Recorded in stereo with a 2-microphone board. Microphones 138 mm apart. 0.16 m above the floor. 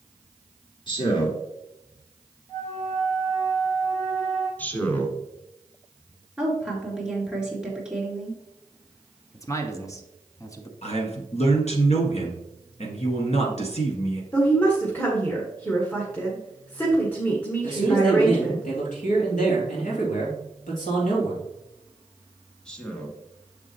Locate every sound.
0.9 s a man speaking: 35° left (ahead or behind), 2.5 m
2.5 s a flute: 25° left (ahead or behind), 4 m
4.6 s a man speaking: 10° left (ahead or behind), 1.3 m
6.4 s a woman speaking: 5° right (ahead or behind), 2.5 m
9.3 s a man speaking: 25° left (ahead or behind), 1.1 m
10.8 s a man speaking: 50° left (ahead or behind), 1.6 m
14.3 s a woman speaking: 15° left (ahead or behind), 1.5 m
17.6 s a man speaking: 65° left (ahead or behind), 3.5 m
22.6 s a man speaking: 5° left (ahead or behind), 1.6 m